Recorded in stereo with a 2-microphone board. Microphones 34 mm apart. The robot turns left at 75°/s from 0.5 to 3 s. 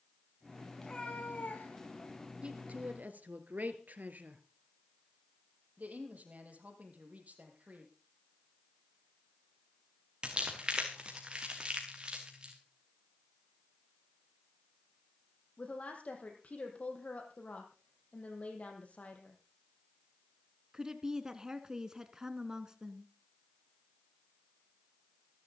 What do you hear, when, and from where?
0.8 s a cat meowing: 170° left, 6 m; by 2.2 s 60° left, 6 m
2.4 s a woman speaking: 40° right, 2.5 m; by 4.4 s 85° right, 2.5 m
5.8 s a woman speaking: 50° right (ahead or behind), 5.5 m
10.2 s crumpling: 30° right (ahead or behind), 4.5 m
15.6 s a woman speaking: 45° left (ahead or behind), 5 m
20.7 s a woman speaking: 20° right (ahead or behind), 1.4 m